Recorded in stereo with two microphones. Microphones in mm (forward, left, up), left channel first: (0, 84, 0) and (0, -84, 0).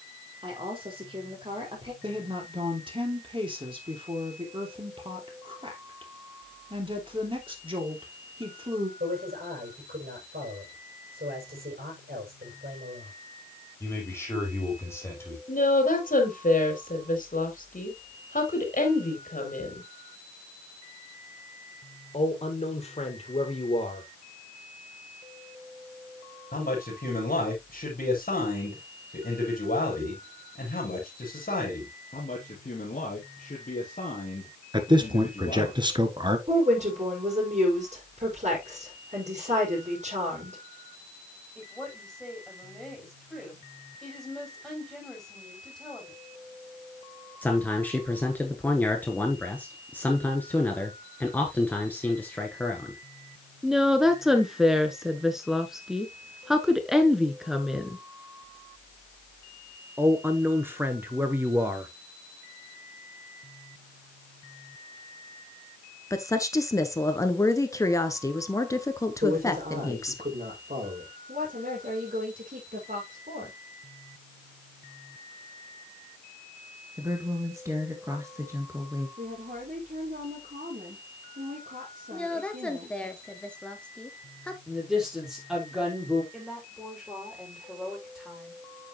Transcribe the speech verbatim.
I also secured in the car a pick. They had not gone ten paces before the earthen pot cracked, and at the next jolt he flew. But with his eyes he could not follow it, so as to see aught else than flame alone. You may be sure he will consent to it. No, that's unfair, said Veslovsky. How could envy come in? Oh, unknown friend, whoever you are. How much of human life should be assigned to individuality, and how much to society? How much of human life should be assigned... At this point, projectoscope art... Poor Winterbourne was amused, perplexed, and decidedly charmed. If what you say of Aimée is true, it is most ungenerous in you to tell of it. Sometimes she presented the poignard to one breast, sometimes to another, and oftentimes seemed to strike her own. No, that's unfair, said Veslovsky. How could envy come in? Oh, unknown friend, whoever you are. But such dismissal of unworthy curiosity was more difficult to effect than he expected. Could not follow it. What on earth are you going to keep the fox for? The bird woman stared across the gentle wave. We had hardly turned on the common when we caught some. No, that's unfair, said Veslovsky. In the distance, a gun boomed. In that bourgeois and heroic time,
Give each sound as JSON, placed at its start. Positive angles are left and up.
{"t": 0.4, "sound": "a woman speaking", "side_deg": -35, "distance_m": 4.0}
{"t": 2.0, "sound": "a woman speaking", "side_deg": -35, "distance_m": 3.0}
{"t": 9.0, "sound": "a man speaking", "side_deg": -75, "distance_m": 6.5}
{"t": 13.8, "sound": "a man speaking", "side_deg": 15, "distance_m": 5.0}
{"t": 15.5, "sound": "a woman speaking", "side_deg": 60, "distance_m": 3.5}
{"t": 22.1, "sound": "a man speaking", "side_deg": 45, "distance_m": 2.5}
{"t": 26.5, "sound": "a man speaking", "side_deg": 70, "distance_m": 4.0}
{"t": 32.1, "sound": "a man speaking", "side_deg": 55, "distance_m": 3.0}
{"t": 34.7, "sound": "a man speaking", "side_deg": -30, "distance_m": 1.3}
{"t": 36.5, "sound": "a woman speaking", "side_deg": -50, "distance_m": 4.5}
{"t": 41.5, "sound": "a woman speaking", "side_deg": 0, "distance_m": 6.5}
{"t": 47.4, "sound": "a man speaking", "side_deg": 10, "distance_m": 1.4}
{"t": 53.6, "sound": "a woman speaking", "side_deg": -5, "distance_m": 1.2}
{"t": 60.0, "sound": "a man speaking", "side_deg": -15, "distance_m": 1.3}
{"t": 66.1, "sound": "a woman speaking", "side_deg": 20, "distance_m": 1.2}
{"t": 69.2, "sound": "a man speaking", "side_deg": -70, "distance_m": 4.5}
{"t": 71.3, "sound": "a woman speaking", "side_deg": -60, "distance_m": 5.0}
{"t": 77.0, "sound": "a woman speaking", "side_deg": -20, "distance_m": 1.8}
{"t": 79.2, "sound": "a woman speaking", "side_deg": -65, "distance_m": 4.0}
{"t": 82.1, "sound": "a woman speaking", "side_deg": 5, "distance_m": 1.5}
{"t": 84.7, "sound": "a woman speaking", "side_deg": -5, "distance_m": 3.5}
{"t": 86.3, "sound": "a woman speaking", "side_deg": -5, "distance_m": 6.0}